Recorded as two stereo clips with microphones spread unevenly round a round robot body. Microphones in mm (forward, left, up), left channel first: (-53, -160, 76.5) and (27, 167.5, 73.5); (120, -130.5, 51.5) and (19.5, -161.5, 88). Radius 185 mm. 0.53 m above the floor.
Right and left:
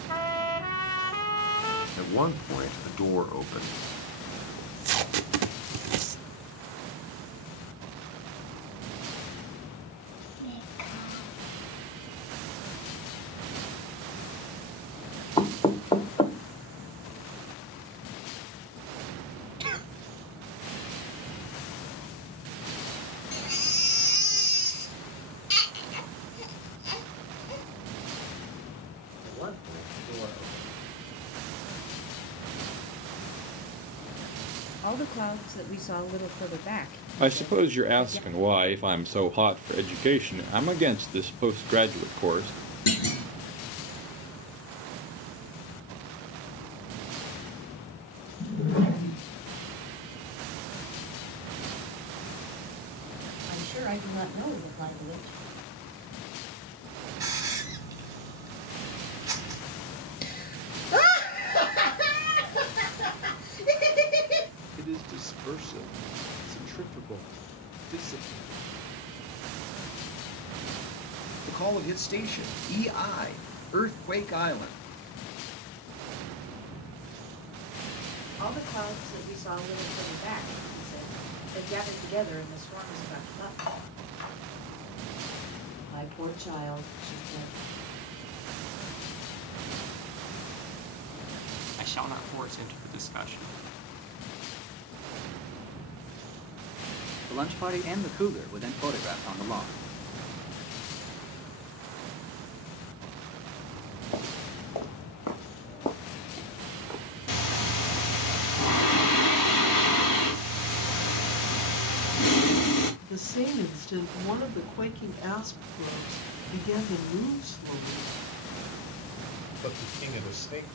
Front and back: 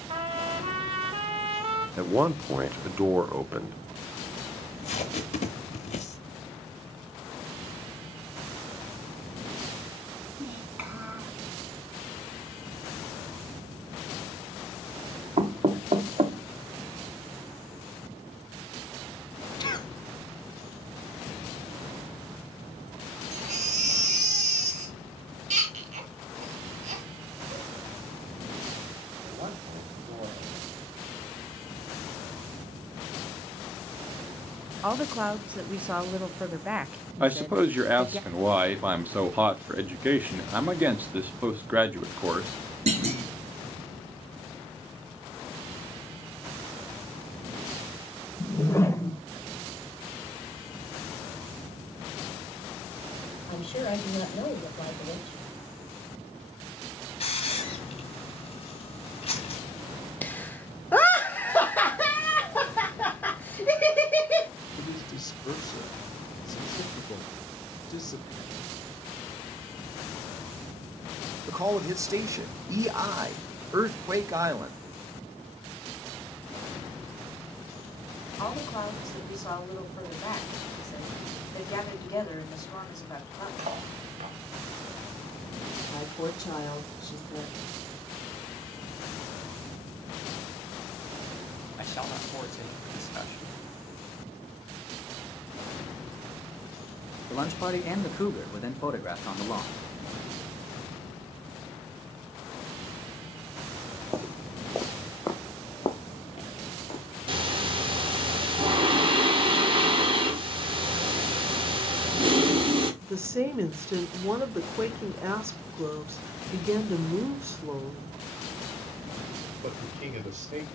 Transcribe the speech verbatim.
At one point, a door opened. All the clouds that we saw a little further back. I suppose you're asking why, if I'm so hot for education, I'm against this postgraduate course. I'm sure I do not know, replied the witch. It is dispersive, centrifugal, dissipating. The call of his station, E I, Earthquake Island. All the clouds that we saw a little further back, he said, had gathered together and the storm is about to come. My poor child, she said. I shall not force into the discussion. The lunch party and the cougar were then photographed on the lawn. The same instant, one of the quaking asp groves began to move slowly. But the king of the snake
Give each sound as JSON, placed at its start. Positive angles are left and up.
{"t": 0.1, "sound": "a trumpet", "azimuth_deg": 180, "distance_m": 1.6}
{"t": 2.0, "sound": "a man speaking", "azimuth_deg": -80, "distance_m": 1.0}
{"t": 4.6, "sound": "tape being pulled", "azimuth_deg": 50, "distance_m": 0.5}
{"t": 10.4, "sound": "a child speaking", "azimuth_deg": -90, "distance_m": 4.0}
{"t": 15.4, "sound": "knocking", "azimuth_deg": -175, "distance_m": 1.1}
{"t": 19.6, "sound": "a cough", "azimuth_deg": 5, "distance_m": 1.1}
{"t": 23.3, "sound": "a baby crying", "azimuth_deg": -165, "distance_m": 1.8}
{"t": 29.2, "sound": "a man speaking", "azimuth_deg": -140, "distance_m": 3.5}
{"t": 34.8, "sound": "a woman speaking", "azimuth_deg": -60, "distance_m": 0.9}
{"t": 37.2, "sound": "a man speaking", "azimuth_deg": 100, "distance_m": 0.6}
{"t": 42.9, "sound": "a clunk", "azimuth_deg": -155, "distance_m": 3.0}
{"t": 48.4, "sound": "a whoosh", "azimuth_deg": -45, "distance_m": 1.5}
{"t": 53.5, "sound": "a woman speaking", "azimuth_deg": 10, "distance_m": 3.0}
{"t": 57.2, "sound": "a hiss", "azimuth_deg": -5, "distance_m": 2.0}
{"t": 60.2, "sound": "laughter", "azimuth_deg": -40, "distance_m": 1.7}
{"t": 64.8, "sound": "a man speaking", "azimuth_deg": -10, "distance_m": 1.7}
{"t": 71.5, "sound": "a man speaking", "azimuth_deg": -95, "distance_m": 1.2}
{"t": 78.4, "sound": "a woman speaking", "azimuth_deg": -35, "distance_m": 5.5}
{"t": 83.6, "sound": "cutlery clinking", "azimuth_deg": -150, "distance_m": 1.7}
{"t": 85.9, "sound": "a woman speaking", "azimuth_deg": -30, "distance_m": 5.5}
{"t": 91.8, "sound": "a man speaking", "azimuth_deg": 55, "distance_m": 1.1}
{"t": 97.3, "sound": "a man speaking", "azimuth_deg": -5, "distance_m": 1.1}
{"t": 103.8, "sound": "footsteps", "azimuth_deg": -110, "distance_m": 2.0}
{"t": 107.3, "sound": "breathing", "azimuth_deg": -115, "distance_m": 1.9}
{"t": 113.0, "sound": "a woman speaking", "azimuth_deg": -90, "distance_m": 1.8}
{"t": 119.6, "sound": "a man speaking", "azimuth_deg": -175, "distance_m": 1.7}